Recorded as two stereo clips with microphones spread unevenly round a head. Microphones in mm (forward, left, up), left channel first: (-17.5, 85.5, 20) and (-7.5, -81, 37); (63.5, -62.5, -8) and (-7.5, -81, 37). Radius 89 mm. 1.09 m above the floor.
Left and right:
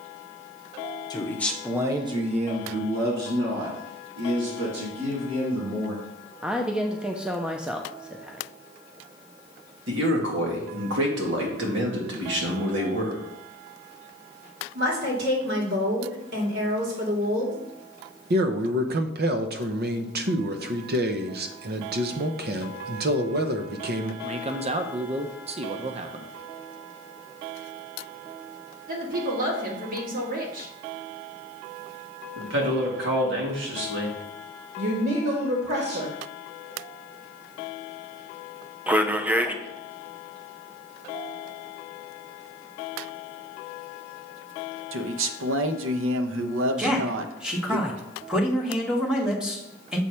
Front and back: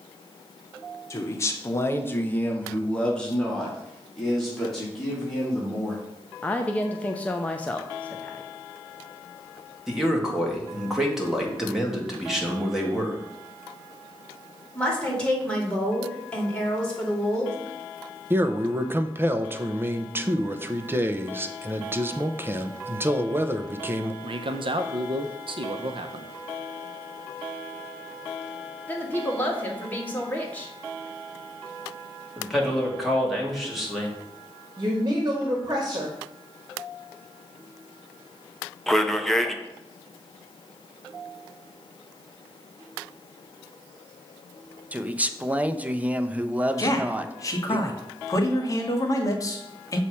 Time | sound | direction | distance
1.1 | a man speaking | 30° left | 1.1 m
6.4 | a woman speaking | 5° left | 0.6 m
9.9 | a man speaking | 70° right | 2 m
14.8 | a woman speaking | 55° right | 3 m
18.3 | a man speaking | 80° right | 0.7 m
24.2 | a man speaking | 140° right | 0.6 m
28.9 | a woman speaking | 45° right | 2.0 m
32.4 | a man speaking | 70° right | 2 m
34.8 | a woman speaking | 115° right | 1.6 m
38.9 | a man speaking | straight ahead | 0.7 m
44.9 | a man speaking | 90° right | 0.7 m
46.8 | a man speaking | straight ahead | 1.4 m